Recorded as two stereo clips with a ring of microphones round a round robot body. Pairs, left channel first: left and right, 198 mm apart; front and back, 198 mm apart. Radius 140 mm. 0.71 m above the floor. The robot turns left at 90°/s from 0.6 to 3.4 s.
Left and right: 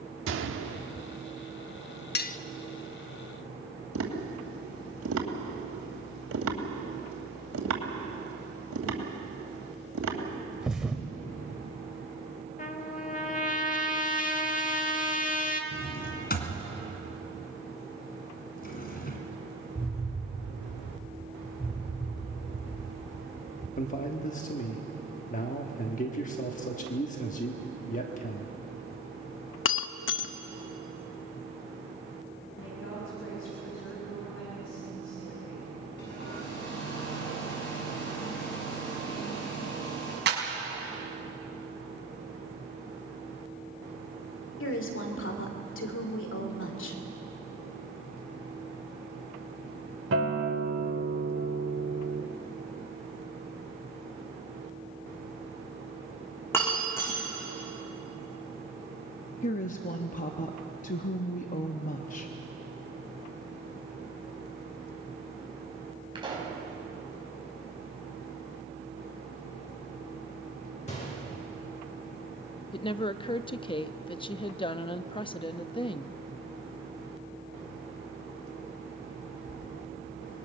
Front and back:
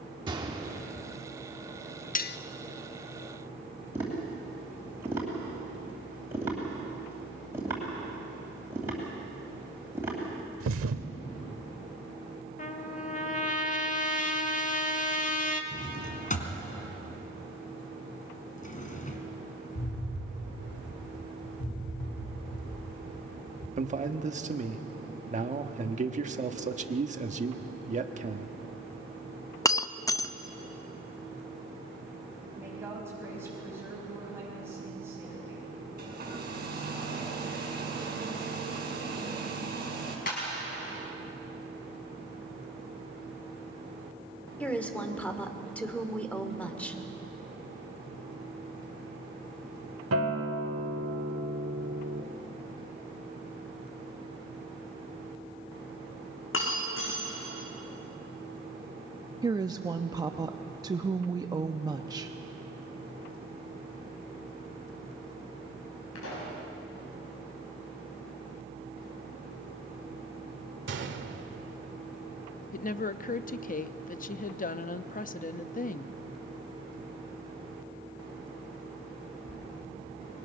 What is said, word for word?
Confide this to me now and give yourself such ease as you yet can. May God's grace preserve your highness sincerely. Here is one, Papa, to whom we owe much. Here is one, Papa, to whom we owe much. It never occurred to Kate that she had done an unprecedented thing.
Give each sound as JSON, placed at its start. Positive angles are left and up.
{"t": 0.3, "sound": "a gunshot", "azimuth_deg": -110, "distance_m": 1.2}
{"t": 2.1, "sound": "cutlery clinking", "azimuth_deg": 50, "distance_m": 0.7}
{"t": 4.0, "sound": "tapping", "azimuth_deg": -100, "distance_m": 2.5}
{"t": 10.6, "sound": "a thud", "azimuth_deg": -175, "distance_m": 1.1}
{"t": 12.6, "sound": "a trumpet", "azimuth_deg": 45, "distance_m": 1.6}
{"t": 15.7, "sound": "a drawer", "azimuth_deg": 50, "distance_m": 3.0}
{"t": 19.8, "sound": "an explosion", "azimuth_deg": 10, "distance_m": 9.0}
{"t": 23.8, "sound": "a man speaking", "azimuth_deg": 140, "distance_m": 1.3}
{"t": 29.6, "sound": "breaking glass", "azimuth_deg": 75, "distance_m": 0.7}
{"t": 32.6, "sound": "a woman speaking", "azimuth_deg": 105, "distance_m": 5.0}
{"t": 36.0, "sound": "a hair dryer", "azimuth_deg": 145, "distance_m": 6.0}
{"t": 40.3, "sound": "a clap", "azimuth_deg": -60, "distance_m": 4.5}
{"t": 44.6, "sound": "a woman speaking", "azimuth_deg": 85, "distance_m": 2.5}
{"t": 50.1, "sound": "a guitar", "azimuth_deg": -140, "distance_m": 1.2}
{"t": 56.5, "sound": "breaking glass", "azimuth_deg": 10, "distance_m": 9.5}
{"t": 59.4, "sound": "a woman speaking", "azimuth_deg": 120, "distance_m": 0.7}
{"t": 66.2, "sound": "a pop", "azimuth_deg": -25, "distance_m": 5.0}
{"t": 70.9, "sound": "a gunshot", "azimuth_deg": 160, "distance_m": 1.6}
{"t": 72.7, "sound": "a woman speaking", "azimuth_deg": 30, "distance_m": 0.6}
{"t": 79.5, "sound": "a splash", "azimuth_deg": 80, "distance_m": 3.0}